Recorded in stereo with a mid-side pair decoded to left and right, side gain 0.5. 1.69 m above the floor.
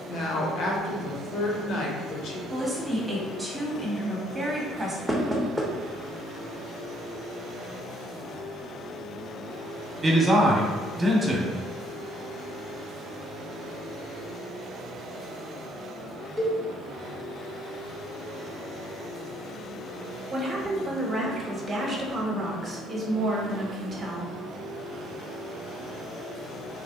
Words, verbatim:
Now, after the third night that she... Felicity ate two in her very presence. It is I, Denton. What happened when the raft was dashed upon the rocks is more than I can tell.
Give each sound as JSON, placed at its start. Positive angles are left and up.
{"t": 0.1, "sound": "a woman speaking", "azimuth_deg": 65, "distance_m": 0.8}
{"t": 2.5, "sound": "a woman speaking", "azimuth_deg": -20, "distance_m": 1.1}
{"t": 5.1, "sound": "knocking", "azimuth_deg": -5, "distance_m": 0.7}
{"t": 10.0, "sound": "a man speaking", "azimuth_deg": -20, "distance_m": 1.1}
{"t": 16.4, "sound": "a cowbell", "azimuth_deg": -30, "distance_m": 1.1}
{"t": 20.3, "sound": "a woman speaking", "azimuth_deg": -35, "distance_m": 0.9}